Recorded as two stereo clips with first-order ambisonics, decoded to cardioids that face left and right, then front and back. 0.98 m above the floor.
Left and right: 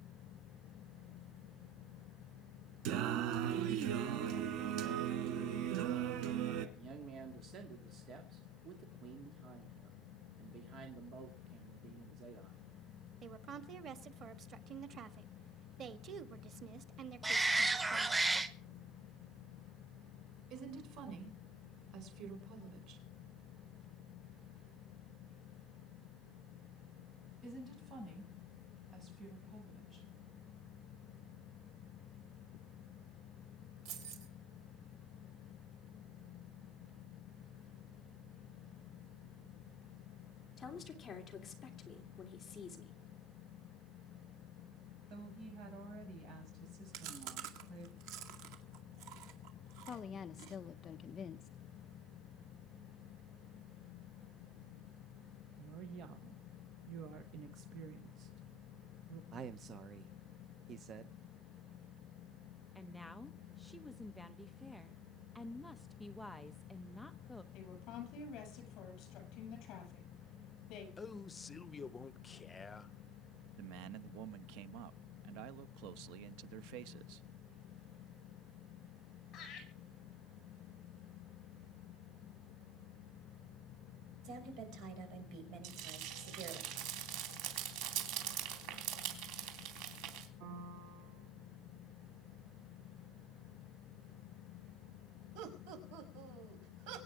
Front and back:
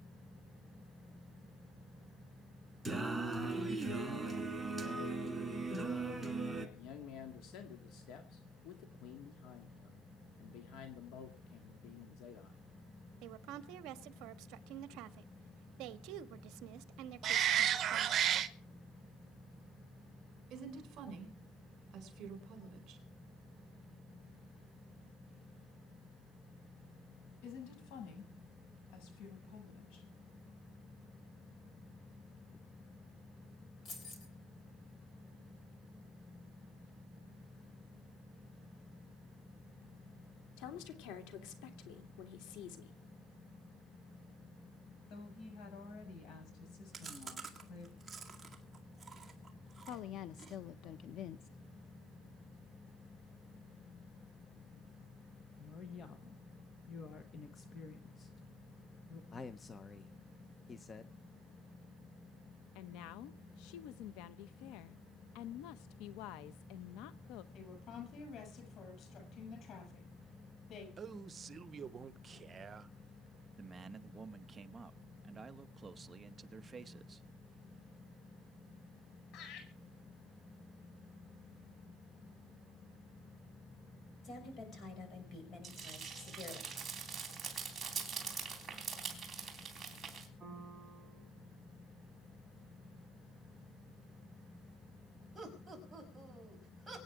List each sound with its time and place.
2.9 s singing: 95° right, 1.5 m
6.8 s a man speaking: 35° right, 2 m
13.2 s a woman speaking: 145° right, 1.2 m
17.2 s a shout: 160° right, 0.9 m
20.5 s a woman speaking: 130° right, 4.5 m
27.4 s a woman speaking: 20° right, 7.5 m
33.9 s keys jangling: 60° right, 3.5 m
40.6 s a woman speaking: 15° left, 3 m
45.1 s a woman speaking: 40° right, 7.5 m
46.9 s chewing: 105° right, 2 m
49.9 s a woman speaking: 30° left, 0.7 m
55.6 s a woman speaking: 55° right, 1.2 m
59.3 s a man speaking: 60° right, 0.6 m
62.8 s a woman speaking: straight ahead, 0.7 m
67.5 s a woman speaking: 50° left, 7 m
71.0 s a man speaking: 145° left, 0.7 m
73.6 s a man speaking: 105° right, 0.8 m
79.3 s laughter: 30° left, 9 m
84.2 s a woman speaking: 55° right, 6 m
85.6 s frying: 105° right, 3.5 m
90.4 s a piano: 90° right, 8 m
95.3 s laughter: 95° right, 5.5 m